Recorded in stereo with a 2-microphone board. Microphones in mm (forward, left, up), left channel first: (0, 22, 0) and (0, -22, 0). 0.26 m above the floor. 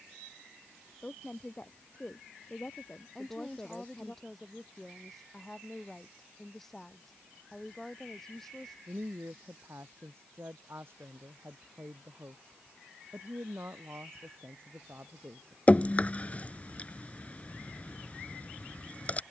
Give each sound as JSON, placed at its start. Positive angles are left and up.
{"t": 1.0, "sound": "a woman speaking", "side_deg": 25}
{"t": 3.1, "sound": "a woman speaking", "side_deg": 5}
{"t": 8.9, "sound": "a woman speaking", "side_deg": -55}
{"t": 15.7, "sound": "dripping", "side_deg": 30}